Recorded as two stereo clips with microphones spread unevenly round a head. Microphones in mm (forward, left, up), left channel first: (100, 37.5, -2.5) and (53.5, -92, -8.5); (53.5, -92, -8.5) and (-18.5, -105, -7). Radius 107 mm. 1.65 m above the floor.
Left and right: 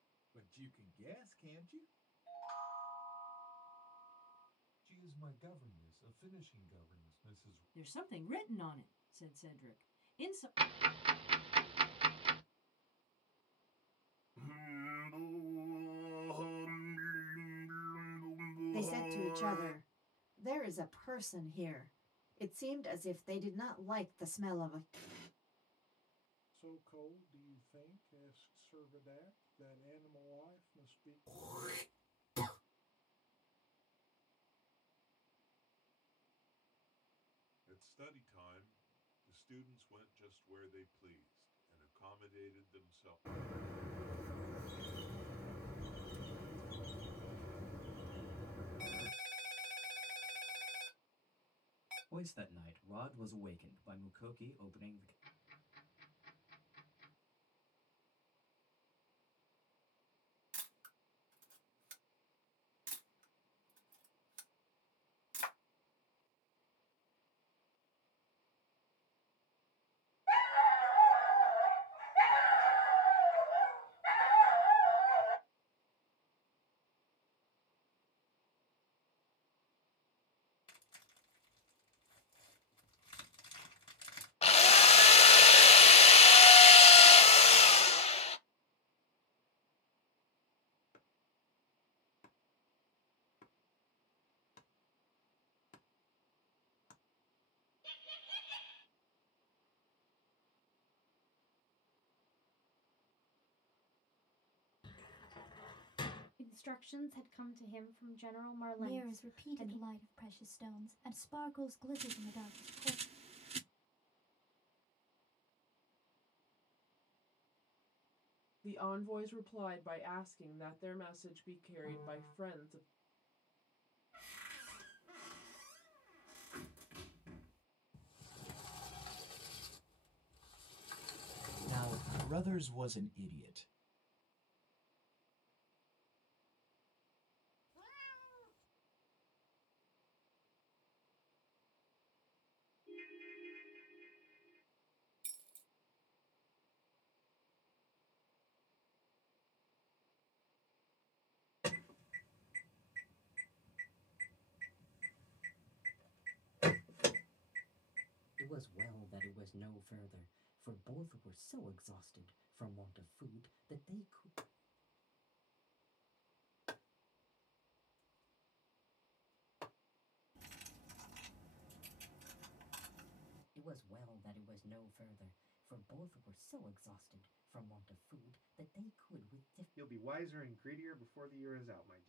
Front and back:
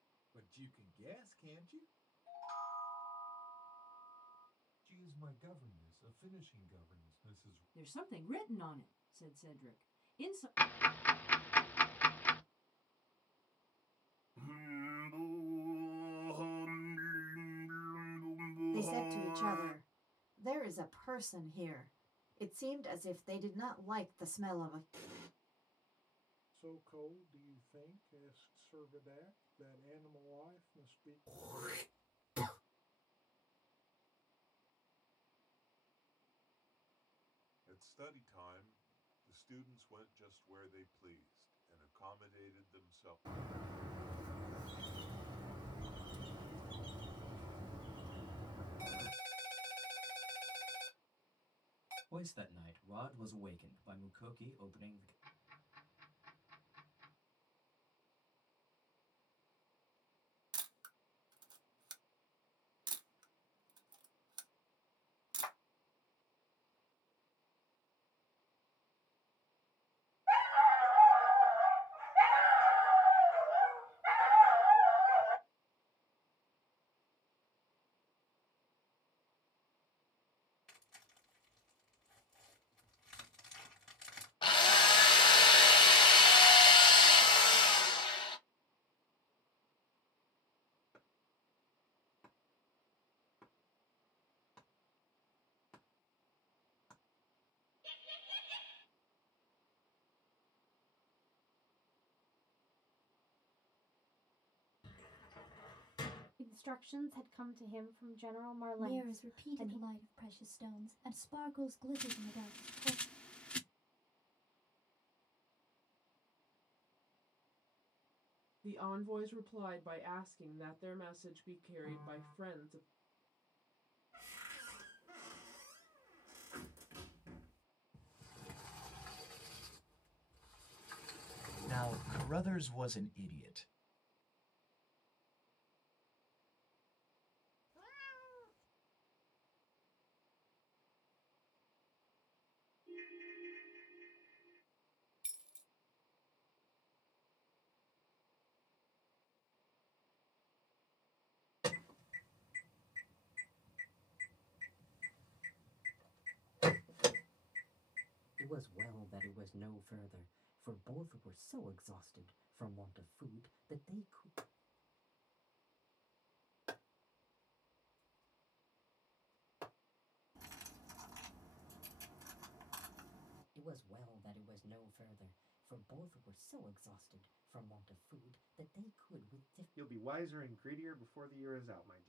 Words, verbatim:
But you can guess, can't you? She is my governess, a finishing governess, Missus There's something written on it, said Cedric. Inside. They said to each other, "There is a person here." It seemed as if they did not like the smell of a... So cold, do you think? Asked Servadac. That animal life must be... At study time, the students went just where they pleased and accommodated themselves. Twice that night, Rod was awakened by Mukoki opening the... Instructions had come to him from General Marlene. Mirrors repeated the light of precious stones, and sparkles glittered in the darkness. The envoys replied by asking that their message be carried by friends of Now, Carruthers was an idiot. It was well that it was no further, for both were so exhausted from want of food that they could... It was well that it was no further, for both were so exhausted from want of food that they could with... You'll be wiser and grittier before the year is out, my dear.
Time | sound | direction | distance
0.3 | a man speaking | 170° left | 0.9 m
2.3 | a chime | 160° left | 1.2 m
4.8 | a man speaking | 140° left | 1.4 m
7.8 | a woman speaking | 50° left | 0.9 m
10.6 | ticking | 60° right | 0.5 m
14.4 | singing | 175° left | 0.8 m
18.7 | a woman speaking | 160° left | 1.0 m
24.9 | an explosion | 150° left | 1.5 m
26.5 | a man speaking | 135° left | 0.9 m
31.3 | throat clearing | 125° left | 1.8 m
37.7 | a man speaking | 150° right | 0.9 m
43.2 | a bird | 165° left | 0.9 m
48.8 | a ringtone | 165° left | 1.2 m
52.1 | a man speaking | 175° left | 1.2 m
55.2 | ticking | 125° left | 1.4 m
60.5 | a camera shutter | 160° right | 0.7 m
65.4 | a clap | 55° left | 0.9 m
70.3 | a dog barking | 130° left | 1.9 m
80.7 | tearing paper | 95° left | 1.7 m
84.4 | a drill | 20° left | 0.5 m
90.9 | chopping | 95° left | 0.5 m
97.8 | laughter | 145° left | 1.1 m
104.8 | a cupboard door | 15° left | 0.6 m
106.4 | a woman speaking | 130° left | 0.7 m
108.8 | a woman speaking | 160° left | 1.3 m
112.0 | a bird | 65° right | 0.6 m
118.6 | a woman speaking | 150° left | 0.6 m
121.8 | a piano | 135° left | 2.0 m
124.1 | a cupboard door | 175° left | 1.2 m
127.9 | a sliding door | 70° left | 0.5 m
131.7 | a man speaking | 65° right | 0.9 m
137.7 | a cat meowing | 65° left | 1.2 m
142.9 | a ringtone | 150° right | 1.4 m
145.2 | keys jangling | 100° right | 0.6 m
151.6 | an alarm | 170° left | 1.2 m
158.4 | a man speaking | 130° left | 0.8 m
164.4 | chopping | 145° left | 1.2 m
170.3 | cutlery clinking | 150° right | 1.6 m
173.6 | a man speaking | straight behind | 1.2 m
179.8 | a man speaking | 155° right | 0.6 m